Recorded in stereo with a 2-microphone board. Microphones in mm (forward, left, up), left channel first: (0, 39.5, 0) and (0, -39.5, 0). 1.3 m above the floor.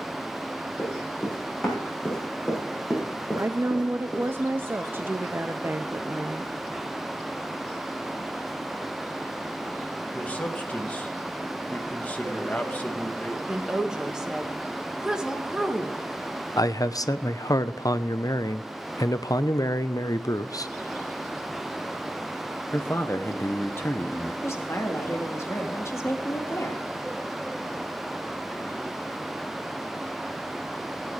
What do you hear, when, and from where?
0.8 s running footsteps: 15° left (ahead or behind), 6 m; by 4.3 s 15° right (ahead or behind), 4 m
3.4 s a woman speaking: 30° right (ahead or behind), 0.5 m
10.1 s a man speaking: 20° left (ahead or behind), 1.4 m
13.5 s a woman speaking: 10° right (ahead or behind), 1.6 m
16.6 s a man speaking: 50° left (ahead or behind), 0.6 m
22.7 s a man speaking: 30° left (ahead or behind), 0.8 m
24.4 s a woman speaking: 40° left (ahead or behind), 1.8 m